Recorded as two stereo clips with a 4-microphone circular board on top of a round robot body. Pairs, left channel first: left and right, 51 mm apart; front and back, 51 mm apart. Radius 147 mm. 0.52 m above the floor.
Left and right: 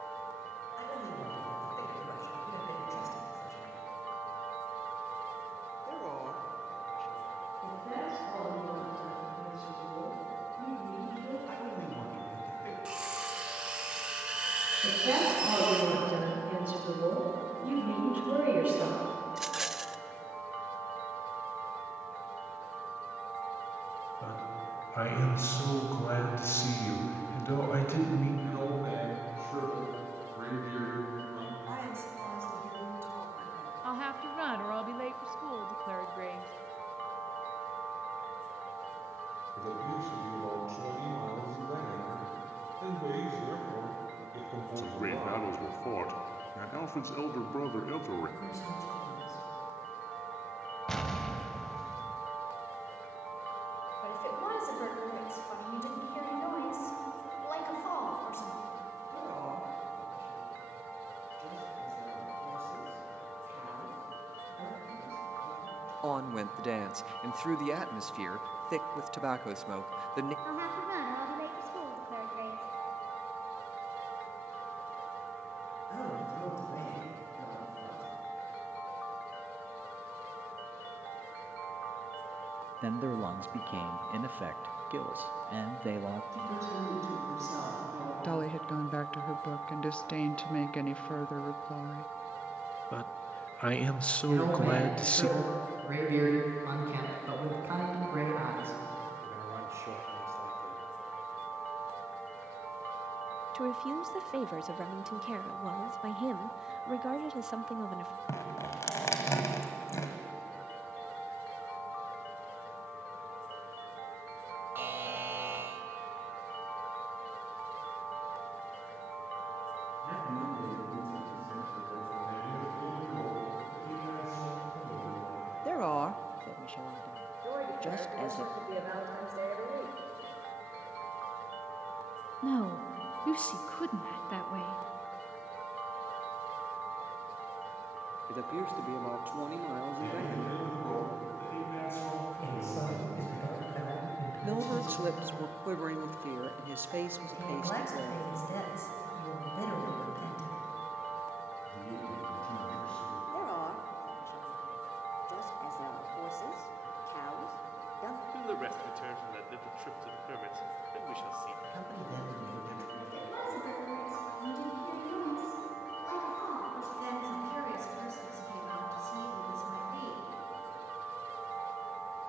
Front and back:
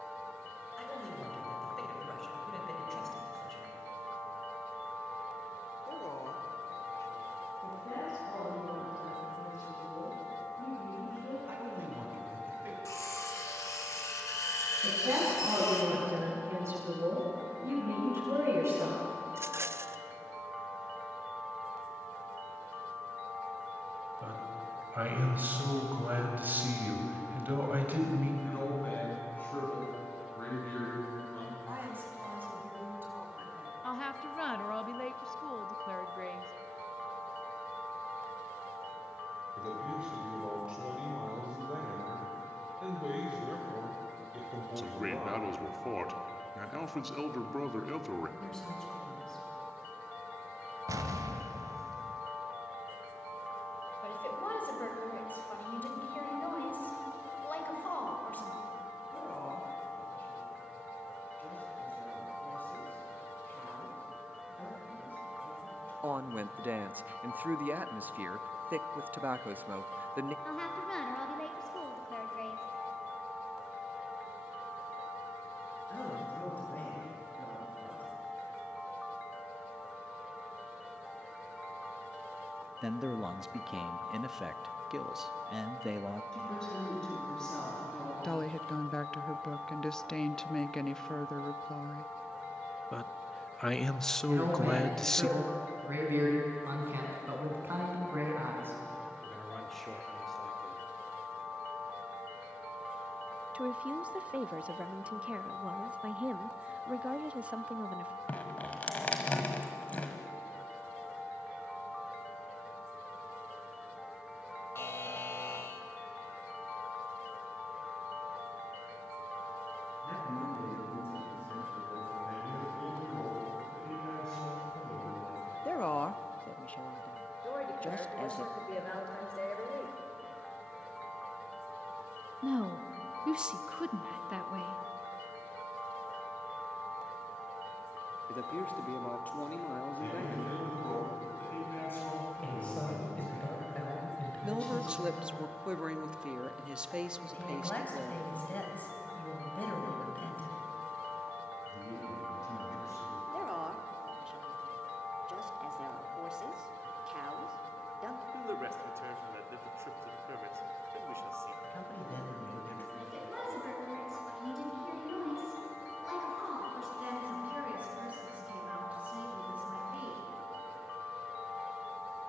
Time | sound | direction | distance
0.8 | a man speaking | 80° left | 4.5 m
5.9 | a woman speaking | 5° left | 1.9 m
7.6 | a woman speaking | 15° right | 9.5 m
11.5 | a man speaking | 130° left | 5 m
12.8 | cutlery clinking | 20° right | 3 m
14.8 | a woman speaking | 150° right | 6.5 m
19.3 | a rattle | 170° right | 0.8 m
24.2 | a man speaking | 125° left | 4 m
28.4 | a man speaking | 55° right | 8 m
31.7 | a woman speaking | 130° right | 5 m
33.8 | a woman speaking | 60° right | 0.9 m
39.6 | a man speaking | 110° right | 2.5 m
44.8 | a man speaking | 95° left | 1.7 m
48.4 | a woman speaking | 80° left | 5 m
50.9 | an explosion | 170° left | 0.6 m
54.0 | a woman speaking | 55° left | 3.5 m
59.1 | a woman speaking | 55° right | 6 m
66.0 | a woman speaking | 160° right | 0.7 m
70.5 | a woman speaking | 75° right | 1.6 m
75.9 | a man speaking | 55° left | 8 m
82.8 | a man speaking | 105° right | 0.7 m
86.3 | a woman speaking | 75° right | 9 m
88.2 | a woman speaking | 60° left | 0.7 m
92.9 | a man speaking | 70° left | 0.7 m
94.3 | a man speaking | 135° right | 5.5 m
99.2 | a man speaking | 85° right | 1.8 m
103.5 | a woman speaking | 155° right | 0.7 m
108.3 | dripping | 60° left | 1.5 m
114.8 | a buzzer | 45° right | 1.1 m
120.0 | a man speaking | 45° right | 9.5 m
122.2 | a man speaking | 75° left | 5 m
125.7 | a woman speaking | 40° left | 0.8 m
127.4 | a woman speaking | 75° right | 2 m
132.4 | a woman speaking | 125° left | 1.1 m
138.3 | a man speaking | 50° right | 1.4 m
140.0 | a man speaking | 45° left | 7.5 m
142.4 | a man speaking | 65° left | 3.5 m
144.4 | a woman speaking | 115° right | 1.2 m
147.2 | a woman speaking | 55° left | 4 m
151.7 | a man speaking | 20° left | 5.5 m
153.3 | a woman speaking | 105° left | 1.6 m
158.3 | a man speaking | 155° right | 1.8 m
161.6 | a man speaking | 55° right | 3.5 m
162.9 | a woman speaking | 90° left | 9.5 m
167.0 | a woman speaking | 120° right | 7 m